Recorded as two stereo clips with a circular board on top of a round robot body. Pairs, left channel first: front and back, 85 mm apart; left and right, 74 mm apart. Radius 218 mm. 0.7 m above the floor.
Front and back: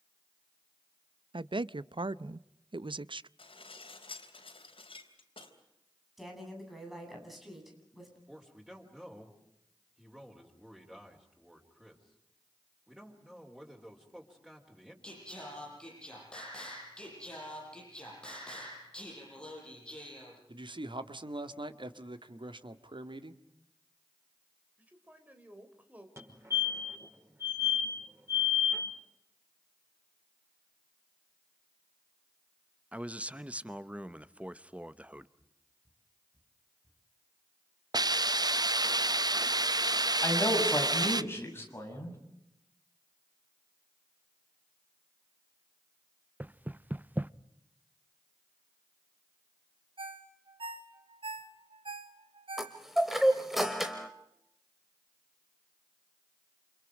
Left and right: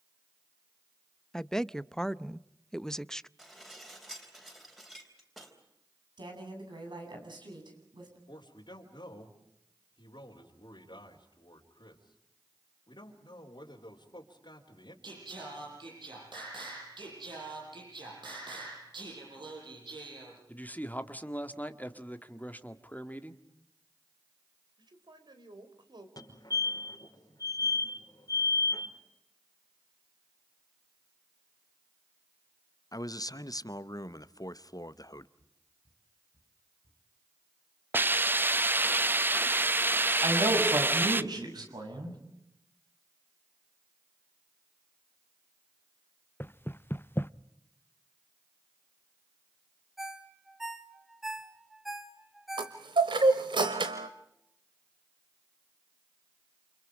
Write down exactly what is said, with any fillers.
I beg your pardon. It was ext- Standing in the gray light of the street with... Of course, we don't know. He rolled his worried eyes toward Chris. We don't know whether those folks got to the end. Good job, good job. Good job, good job. Gina Maloney, J O. Did you see Hopperson last night after the congressional prayer meeting? Did you find any old clothes? I was assigned a small room on the fourth floor of the hotel. I know it's like me, she exclaimed.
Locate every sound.
1.3 s a woman speaking: 175° left, 0.8 m
3.4 s dishes clattering: straight ahead, 3.5 m
6.2 s a woman speaking: 90° right, 8.5 m
8.3 s a man speaking: 100° left, 4 m
15.0 s singing: 80° right, 10 m
20.5 s a man speaking: 160° left, 1.9 m
24.8 s a man speaking: 105° right, 3.5 m
26.2 s a fire alarm: 120° left, 5.5 m
32.9 s a man speaking: 110° left, 1.2 m
35.4 s footsteps: 95° right, 8 m; by 37.1 s 110° right, 8 m
37.9 s a hiss: 150° right, 1.1 m
40.2 s a man speaking: 65° right, 7 m
46.4 s knocking: 125° left, 0.8 m
50.0 s a ringtone: 175° right, 2.5 m
52.6 s a chime: 90° right, 0.7 m